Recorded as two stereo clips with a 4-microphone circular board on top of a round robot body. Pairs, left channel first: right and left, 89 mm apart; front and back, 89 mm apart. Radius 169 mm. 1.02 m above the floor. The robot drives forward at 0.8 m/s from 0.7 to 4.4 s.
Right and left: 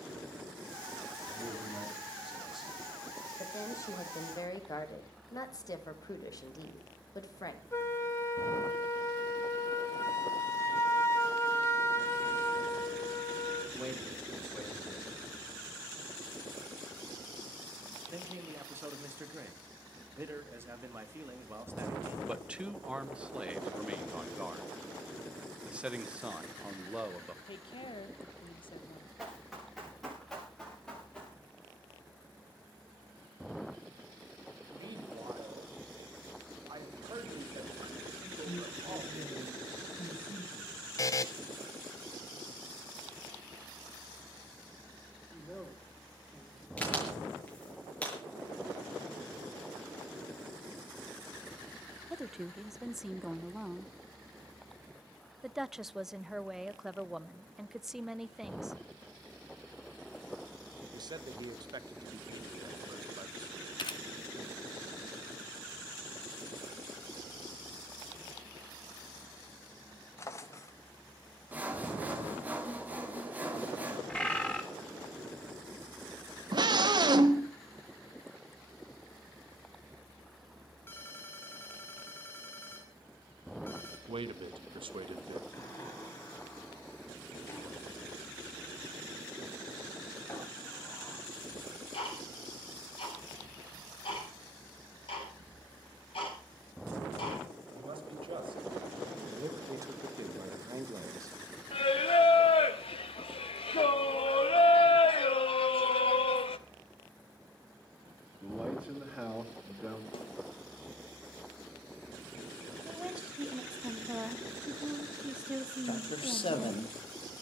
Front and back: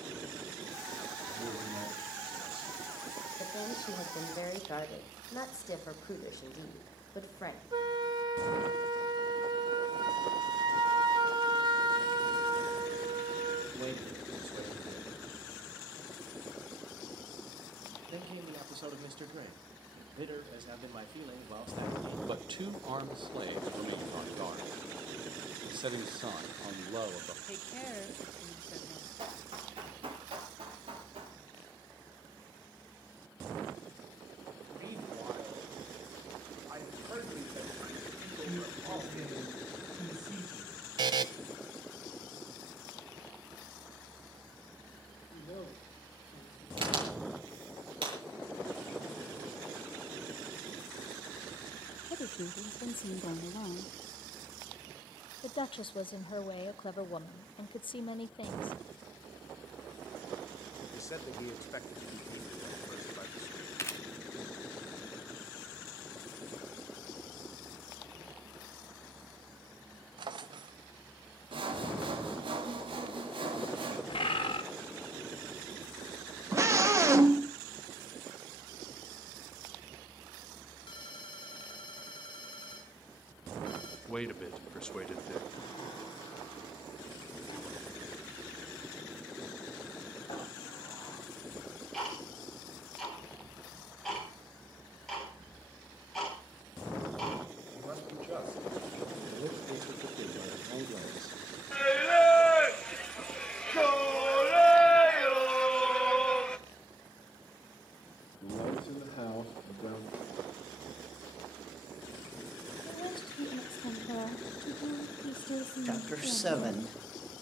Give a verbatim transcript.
But then she had been very guarded, not stiff or prudish indeed, but frank. Wait, thinking of the episode of Mister Drake. Bitter as have been my feelings whilst there. But two armed slaves remained on guard, the setting sun hung low above. Take care, Meanwhile, I've heard that people were all No. Has been seen going alone. The Duchess was in her way a clever woman and could see many things. He said that he expected to be painted at first by the street. Wait a bit, persuaded Dick. You must be just. The whip they took the pig by the hind legs. The light in the howl of brown. Chapter seven.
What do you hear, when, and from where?
1.3 s a man speaking: 175° left, 7 m
3.4 s a woman speaking: 35° right, 3 m; by 7.6 s 45° right, 2 m
7.7 s a flute: 150° right, 2 m
13.8 s a man speaking: 175° right, 8.5 m
18.1 s a man speaking: 155° left, 1.7 m
22.3 s a man speaking: 165° left, 1.1 m
27.4 s a woman speaking: 75° right, 1.1 m
29.2 s running footsteps: 175° left, 9 m; by 31.4 s 170° right, 8 m
34.7 s a man speaking: 130° left, 3.5 m
38.5 s a man speaking: 95° right, 9.5 m
41.0 s a buzzer: 145° right, 0.5 m
45.3 s a woman speaking: 10° right, 3 m
46.8 s a crack: 165° right, 7 m
52.1 s a woman speaking: 5° left, 0.6 m
55.4 s a woman speaking: 5° left, 0.5 m
60.9 s a man speaking: 50° left, 1.0 m
63.8 s a camera shutter: 60° right, 1.9 m
70.2 s a drawer: 150° right, 0.6 m
71.5 s sawing: 160° left, 2.5 m
74.1 s a bird: 15° right, 3 m
76.5 s a scream: 125° left, 2 m
80.9 s a ringtone: 30° right, 6.5 m
84.1 s a man speaking: 80° left, 1.3 m
85.5 s a sliding door: 30° right, 8 m
91.5 s ticking: 85° right, 9.5 m
97.7 s a man speaking: 110° left, 4.5 m
99.2 s a man speaking: 140° left, 1.7 m
101.7 s singing: 80° right, 0.8 m
108.4 s a man speaking: straight ahead, 2.5 m
110.1 s a snare drum: 105° right, 1.9 m
112.8 s a woman speaking: 15° left, 2 m
115.8 s a man speaking: 90° right, 1.7 m